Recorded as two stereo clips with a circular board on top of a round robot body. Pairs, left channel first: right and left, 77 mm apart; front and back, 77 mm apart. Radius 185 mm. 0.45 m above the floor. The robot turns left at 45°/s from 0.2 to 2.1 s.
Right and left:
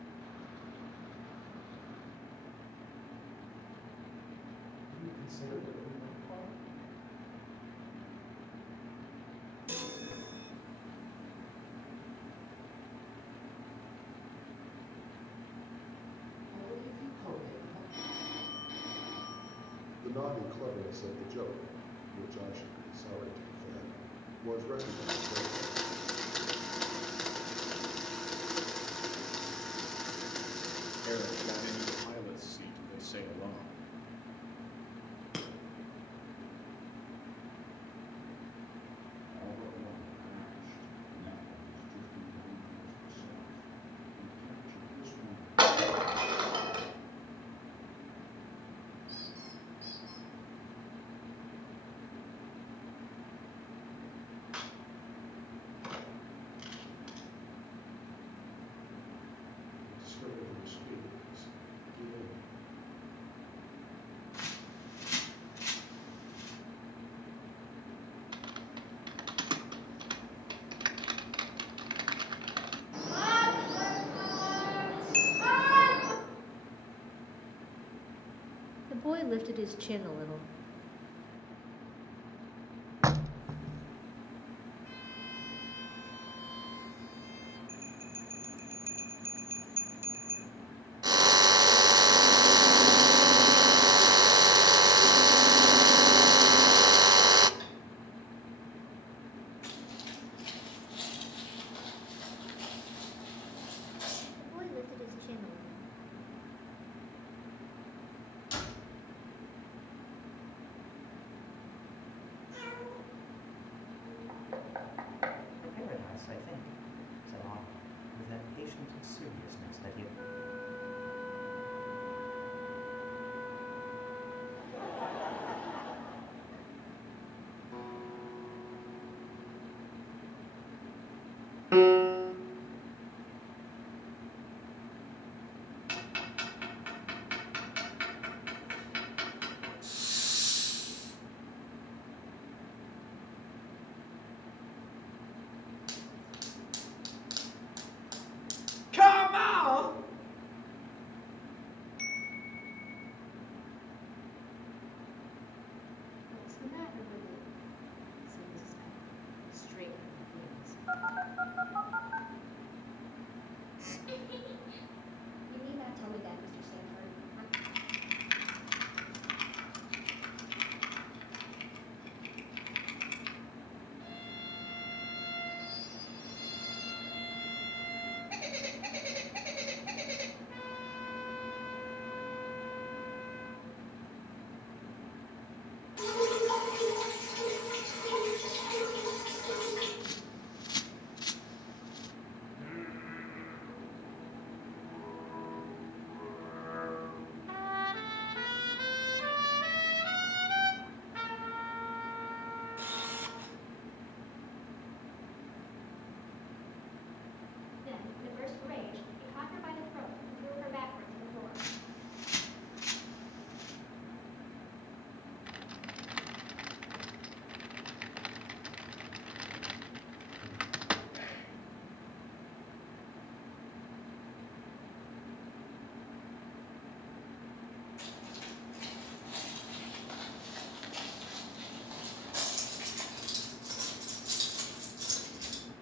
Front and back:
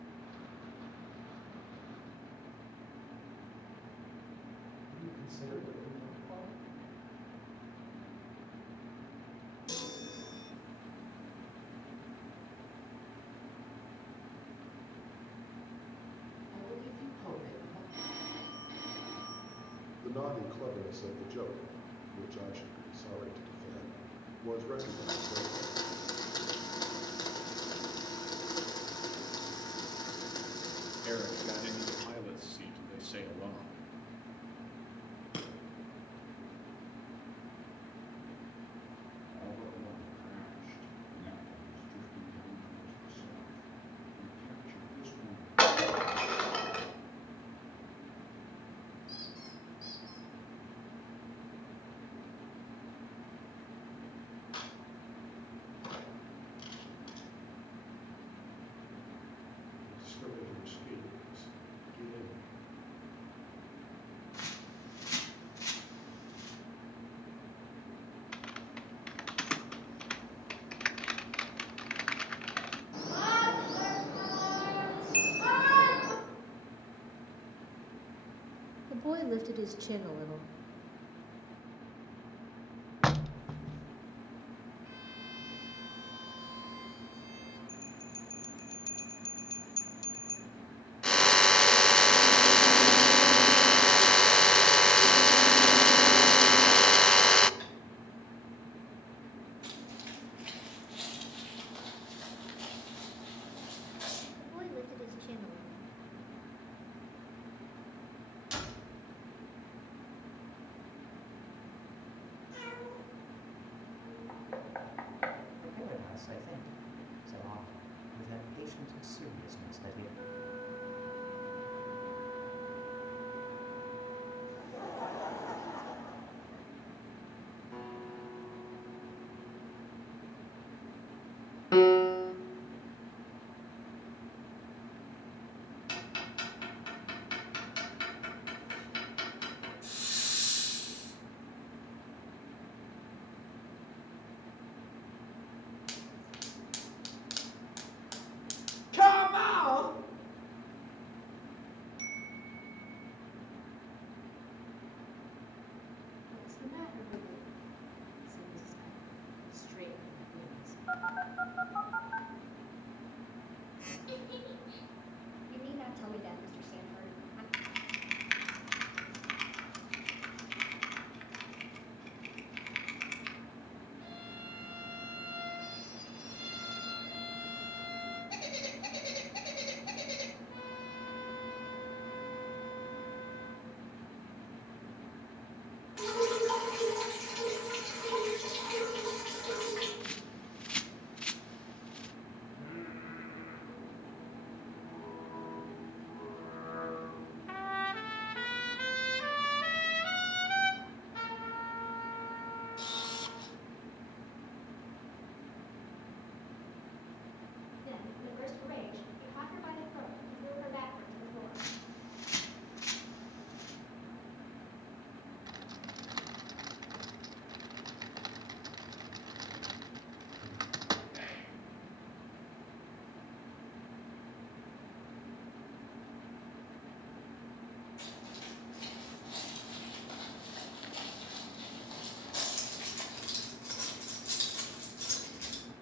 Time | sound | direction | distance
4.9 | a man speaking | 105° right | 4.5 m
9.7 | a chime | 30° left | 0.9 m
16.5 | a woman speaking | 75° left | 4 m
17.9 | a phone ringing | 125° right | 2.5 m
20.0 | a man speaking | 90° left | 1.8 m
24.8 | a blender | 5° right | 1.3 m
31.1 | a man speaking | 110° right | 1.5 m
35.3 | breaking glass | straight ahead | 1.9 m
39.3 | a man speaking | 75° left | 6 m
45.6 | breaking glass | 75° left | 2 m
49.1 | a squeak | 35° left | 3 m
54.5 | a crack | 10° left | 1.5 m
59.8 | a man speaking | 70° left | 6 m
64.3 | a bird | 45° right | 2.5 m
68.3 | typing on a keyboard | 80° left | 0.5 m
72.9 | a shout | 15° left | 4 m
75.1 | a chime | 140° right | 0.8 m
78.9 | a woman speaking | 160° left | 1.0 m
83.0 | knocking | 90° left | 0.5 m
84.8 | a violin | 140° right | 2 m
87.7 | a bell | 30° left | 0.6 m
91.0 | a drill | 80° left | 0.5 m
97.6 | tapping | 60° left | 5 m
99.6 | footsteps | 150° right | 0.6 m
104.4 | a woman speaking | 125° left | 1.5 m
108.5 | a door slam | 100° right | 3.5 m
112.5 | a cat meowing | 40° left | 3.5 m
114.3 | knocking | 60° left | 1.5 m
115.6 | a man speaking | 145° right | 1.8 m
120.2 | a flute | 165° left | 0.7 m
124.5 | laughter | 25° right | 1.1 m
127.7 | a guitar | 75° right | 2.5 m
131.7 | a piano | 40° left | 0.8 m
135.9 | ticking | 20° left | 2.5 m
139.8 | a hiss | 55° left | 4 m
145.9 | a pop | 90° left | 2.5 m
148.9 | a shout | 10° right | 3 m
152.0 | a chime | 170° right | 1.0 m
156.3 | a woman speaking | 135° right | 2.5 m
160.9 | a phone buzzing | 65° left | 1.7 m
164.1 | a giggle | 25° right | 3 m
165.5 | a woman speaking | 95° left | 1.9 m
167.5 | typing on a keyboard | 85° right | 1.2 m
174.0 | a violin | 110° right | 2.5 m
178.3 | a bird | 20° left | 1.2 m
180.5 | a trumpet | 10° right | 1.9 m
186.0 | dripping | 95° right | 3.5 m
190.0 | a bird | 75° right | 0.6 m
192.5 | singing | 25° right | 1.9 m
197.5 | a trumpet | 75° left | 1.4 m
200.8 | a trumpet | 15° left | 4 m
202.8 | a camera shutter | 25° left | 0.6 m
207.8 | a woman speaking | 15° left | 5.5 m
211.6 | a bird | 45° right | 1.8 m
215.5 | typing on a keyboard | 160° left | 0.6 m
221.1 | whispering | 115° right | 1.7 m
228.0 | footsteps | 40° right | 2.5 m
232.3 | keys jangling | 55° left | 5 m